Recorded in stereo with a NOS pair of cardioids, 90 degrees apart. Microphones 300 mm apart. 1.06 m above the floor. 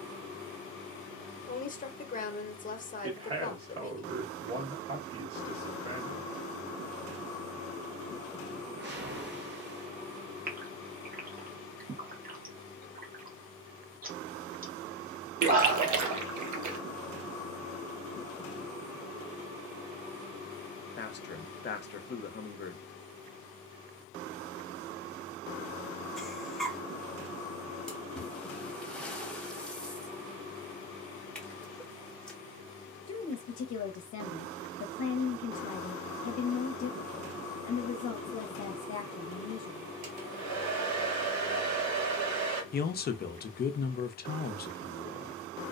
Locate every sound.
1.4 s a woman speaking: 25° left, 0.9 m
3.0 s a man speaking: 50° right, 1.3 m
8.6 s a whoosh: 35° right, 0.8 m
10.5 s a gasp: 30° right, 0.9 m
15.4 s a splash: 70° right, 0.7 m
21.0 s a man speaking: 40° left, 0.7 m
26.2 s breathing: straight ahead, 0.6 m
27.9 s a splash: 5° left, 0.9 m
33.1 s a woman speaking: 65° left, 0.7 m
40.0 s a hair dryer: 65° right, 0.8 m
42.7 s a man speaking: 30° left, 0.5 m